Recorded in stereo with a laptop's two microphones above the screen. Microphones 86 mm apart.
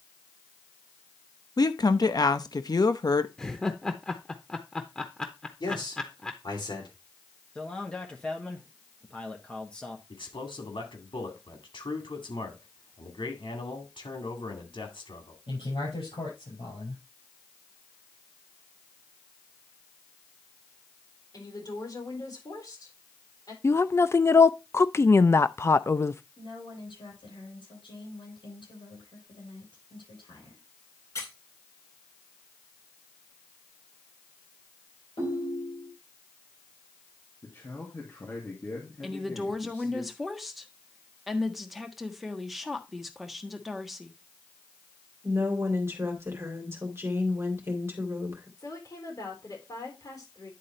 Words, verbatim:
We have come to ask if you have heard... Yes, I said. So long, Doctor Feldman, the pilot called soft. The explosive electric bullet went true to its mark, and the great animal turned over in a death struggle. In King Arthur's court, said Balin. Any of the doors or windows forced? You have nothing at all cooking in that pot over the... No one interrupted her until Jane went in to load her for the night and to retire. The child had tried again. Any of the doors or windows forced? And the detective fairly shot these questions at Darcy. No one interrupted her until Jane went in to robe her. So it came about that at five past three...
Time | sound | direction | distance
1.6 | a woman speaking | 50° left (ahead or behind) | 0.8 m
3.4 | laughter | 10° left (ahead or behind) | 0.6 m
5.6 | a man speaking | 65° left (ahead or behind) | 4 m
7.5 | a man speaking | 10° left (ahead or behind) | 1.6 m
10.1 | a man speaking | 80° left | 2 m
15.5 | a man speaking | 85° left | 7 m
21.3 | a woman speaking | 50° left (ahead or behind) | 4 m
23.6 | a woman speaking | 30° left (ahead or behind) | 0.5 m
26.4 | a woman speaking | 75° left (ahead or behind) | 8 m
31.1 | a squeak | 35° left (ahead or behind) | 3 m
35.2 | a ringtone | 80° left | 3.5 m
37.4 | a man speaking | 30° left (ahead or behind) | 2.5 m
39.0 | a woman speaking | 5° right (ahead or behind) | 1.4 m
45.2 | a woman speaking | 30° right (ahead or behind) | 2 m
48.6 | a woman speaking | 45° left (ahead or behind) | 3.5 m